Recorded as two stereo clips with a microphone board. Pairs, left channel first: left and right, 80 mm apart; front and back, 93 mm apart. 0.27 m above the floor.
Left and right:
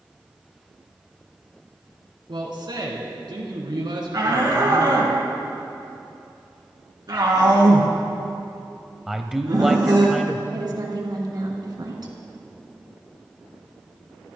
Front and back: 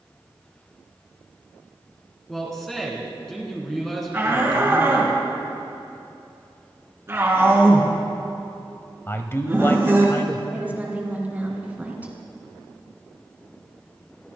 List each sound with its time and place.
2.3 s a man speaking: 85° right, 3 m
4.1 s a shout: 120° right, 2.5 m
9.1 s a man speaking: 5° right, 1.0 m
10.5 s a woman speaking: 110° right, 3 m